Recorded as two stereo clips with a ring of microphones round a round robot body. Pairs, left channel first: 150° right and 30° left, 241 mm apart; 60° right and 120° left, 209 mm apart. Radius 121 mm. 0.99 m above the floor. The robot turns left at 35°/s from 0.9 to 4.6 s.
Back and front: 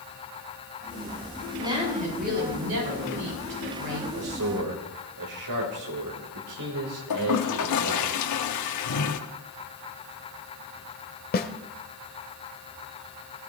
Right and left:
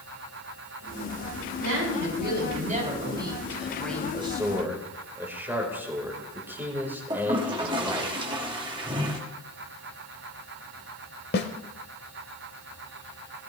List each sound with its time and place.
1.6 s a woman speaking: 105° left, 8 m; by 4.0 s 20° left, 8 m
4.1 s a man speaking: 55° left, 4 m; by 8.1 s 40° left, 4 m
7.1 s a toilet flushing: 170° right, 1.4 m
11.3 s a snare drum: 100° right, 1.1 m